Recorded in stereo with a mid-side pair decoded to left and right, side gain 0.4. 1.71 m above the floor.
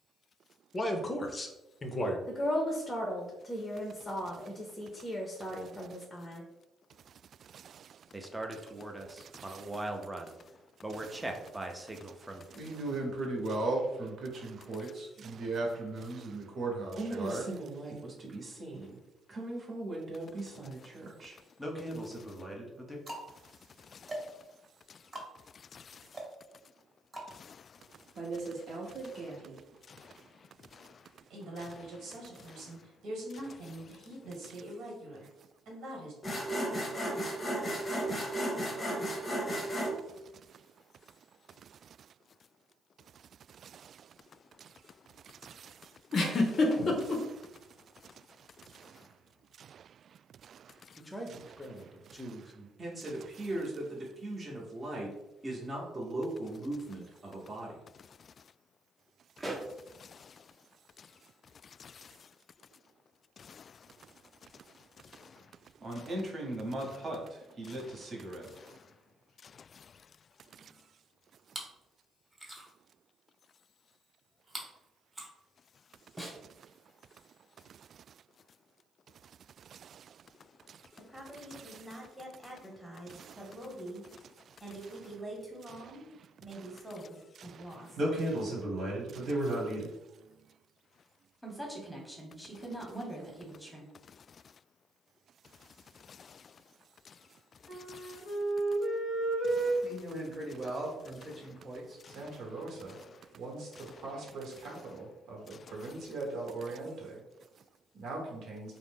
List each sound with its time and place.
0.7 s a man speaking: 35° left, 0.6 m
2.3 s a woman speaking: 30° left, 0.6 m
8.1 s a man speaking: 5° right, 0.5 m
12.6 s a man speaking: 50° right, 1.0 m
16.9 s a woman speaking: 45° right, 0.9 m
21.6 s a man speaking: 20° left, 0.8 m
23.1 s ticking: 25° right, 1.0 m
28.1 s a woman speaking: 55° right, 0.8 m
31.3 s a woman speaking: 70° right, 1.2 m
36.2 s sawing: 40° left, 0.7 m
46.1 s a giggle: 55° left, 0.5 m
51.0 s a man speaking: 15° left, 0.7 m
52.8 s a man speaking: 25° right, 0.8 m
59.4 s a pop: 20° right, 0.7 m
65.8 s a man speaking: 40° right, 1.0 m
71.5 s chewing: 10° right, 0.9 m
76.2 s a snare drum: 5° left, 1.1 m
81.0 s a woman speaking: 5° right, 1.1 m
88.0 s a man speaking: 65° right, 1.2 m
91.4 s a woman speaking: 10° left, 1.0 m
97.7 s a flute: 70° right, 1.3 m
99.8 s a man speaking: 25° right, 0.9 m
102.1 s a man speaking: 65° right, 1.0 m